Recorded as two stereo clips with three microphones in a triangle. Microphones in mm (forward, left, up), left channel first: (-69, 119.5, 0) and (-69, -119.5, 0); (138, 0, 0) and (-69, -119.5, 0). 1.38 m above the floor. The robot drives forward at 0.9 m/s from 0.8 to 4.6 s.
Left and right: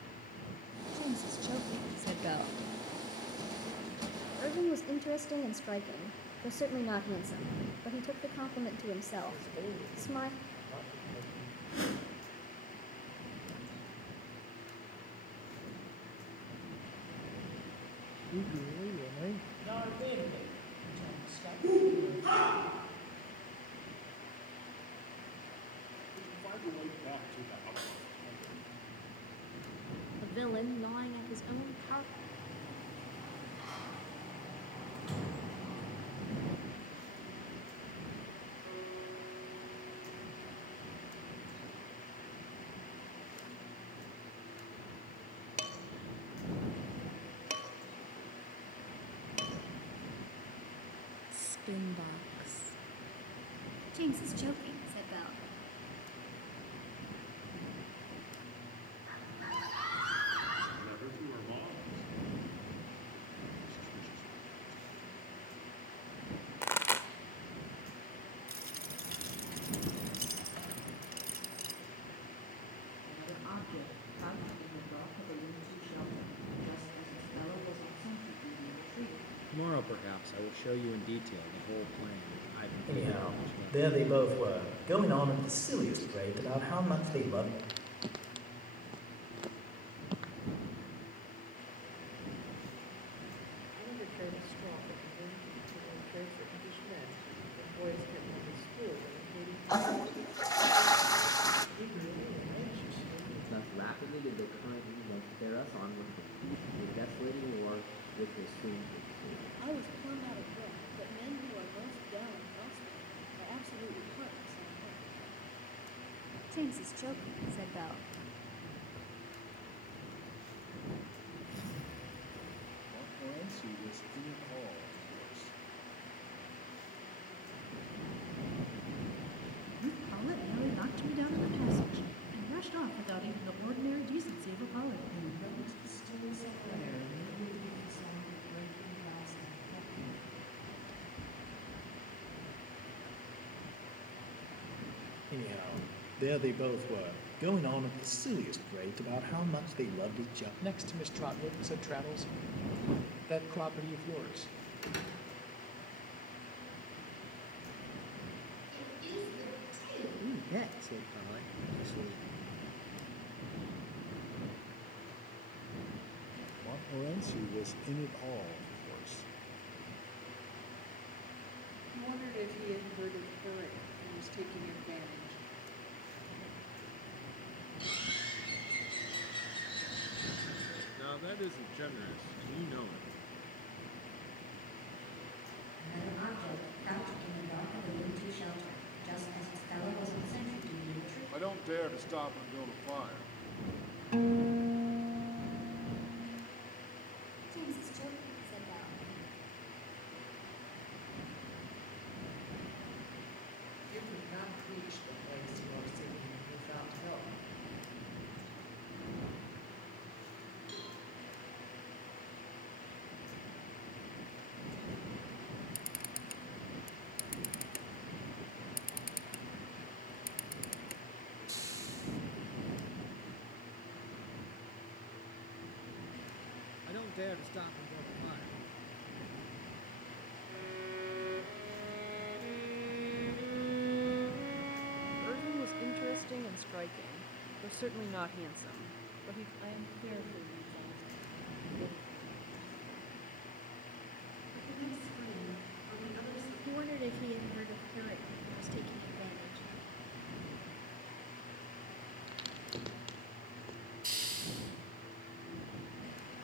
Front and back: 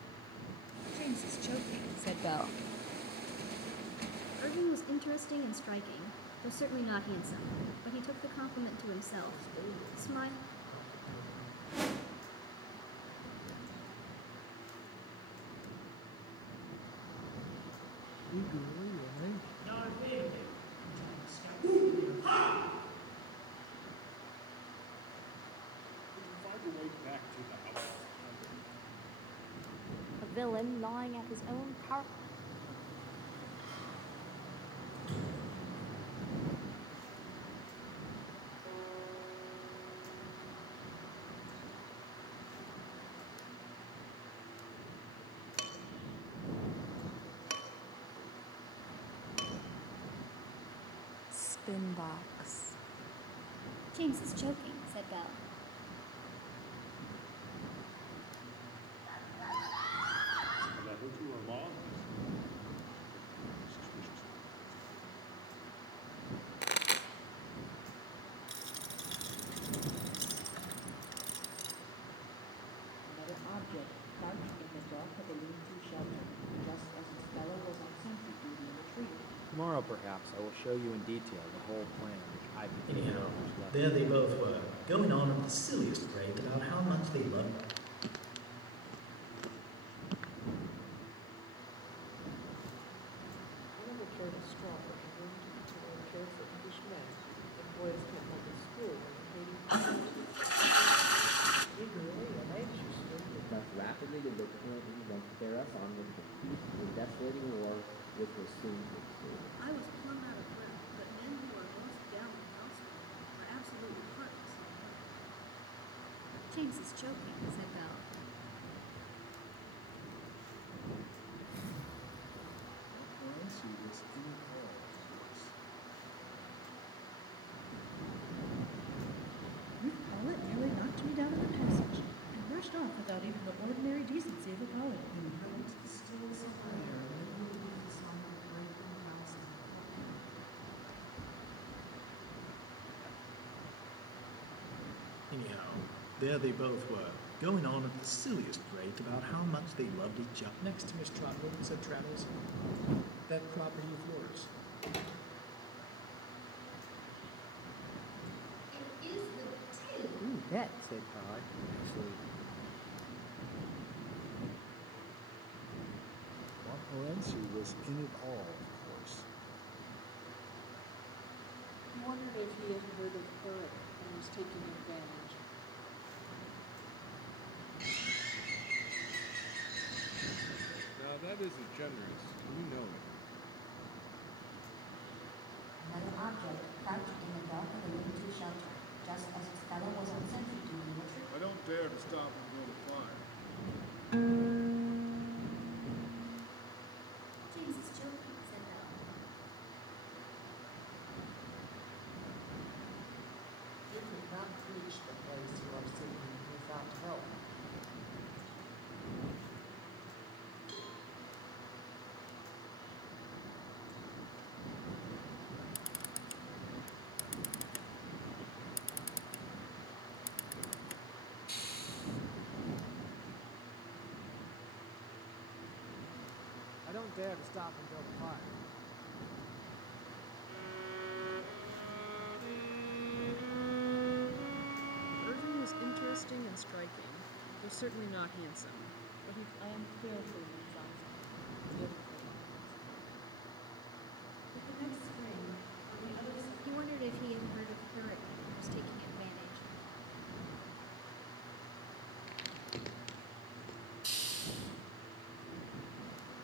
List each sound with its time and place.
0.9 s a woman speaking: 15° right, 1.8 m; by 2.6 s 65° right, 0.5 m
4.4 s a woman speaking: 15° left, 1.2 m
9.3 s a man speaking: 15° left, 6.5 m
11.7 s a whoosh: 120° left, 2.0 m
18.3 s a man speaking: 15° left, 0.8 m
19.6 s a woman speaking: 160° right, 6.5 m
21.6 s a shout: 125° right, 4.5 m
26.1 s a man speaking: 155° left, 4 m
27.8 s a snare drum: 70° right, 1.2 m
30.2 s a woman speaking: 130° left, 1.4 m
32.1 s a sliding door: straight behind, 7 m
38.6 s a guitar: 95° right, 8.5 m
45.6 s dishes clattering: 150° right, 3 m
51.3 s a woman speaking: 50° right, 0.9 m
53.9 s a woman speaking: 85° right, 2 m
59.1 s a scream: 105° left, 9.5 m
60.8 s a man speaking: 85° right, 3 m
66.6 s a pop: 15° left, 1.3 m
68.5 s a dropped coin: 135° right, 2 m
73.0 s a woman speaking: 90° left, 2.5 m
79.5 s a man speaking: 130° left, 0.9 m
82.9 s a man speaking: 170° right, 6.5 m
87.6 s a crack: 160° right, 1.2 m
93.8 s a woman speaking: 35° right, 4.5 m
99.7 s a toilet flushing: 15° left, 1.1 m
101.8 s a man speaking: 65° right, 5 m
103.5 s a man speaking: 75° left, 1.6 m
109.6 s a woman speaking: 155° right, 3 m
116.5 s a woman speaking: 170° right, 1.2 m
118.9 s a zipper: 165° left, 4.5 m
122.9 s a man speaking: 25° left, 2.5 m
129.8 s a woman speaking: 100° right, 3 m
135.1 s a woman speaking: 40° left, 8 m
140.6 s running footsteps: 140° left, 2 m; by 145.0 s 120° left, 4.5 m
145.3 s a man speaking: 145° right, 1.9 m
150.6 s a man speaking: 175° right, 2 m
154.8 s a door slam: 95° left, 3 m
158.7 s a woman speaking: 95° right, 9.5 m
160.2 s a man speaking: 55° right, 1.5 m
166.6 s a man speaking: 150° left, 1.0 m
171.9 s a woman speaking: 40° right, 3.5 m
177.8 s a bird: 160° left, 6 m
181.0 s a man speaking: 75° left, 0.9 m
185.8 s a woman speaking: 135° left, 9.5 m
191.3 s a man speaking: straight ahead, 2.5 m
194.1 s a guitar: 135° right, 1.9 m
197.5 s a woman speaking: 165° left, 5 m
203.9 s a woman speaking: 140° left, 6 m
210.7 s a cowbell: 130° right, 6.5 m
215.8 s a camera shutter: 45° left, 0.6 m
221.5 s a hiss: 15° right, 1.5 m
226.8 s a man speaking: 130° left, 1.0 m
230.5 s a violin: 140° right, 2.5 m
235.2 s a woman speaking: 5° right, 0.9 m
239.6 s a woman speaking: 40° right, 3 m
244.5 s a woman speaking: 80° left, 9 m
246.7 s a woman speaking: 130° right, 2 m
252.3 s a crack: 25° right, 2.5 m
254.0 s a hiss: 145° right, 6.5 m